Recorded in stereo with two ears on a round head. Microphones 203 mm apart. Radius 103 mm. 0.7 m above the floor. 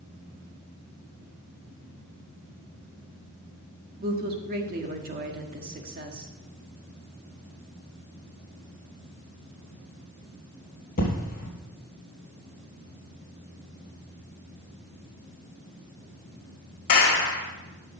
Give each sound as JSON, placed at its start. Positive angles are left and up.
{"t": 4.0, "sound": "a woman speaking", "side_deg": -40, "distance_m": 1.7}
{"t": 11.0, "sound": "an explosion", "side_deg": 40, "distance_m": 3.0}
{"t": 16.9, "sound": "a clap", "side_deg": 45, "distance_m": 3.5}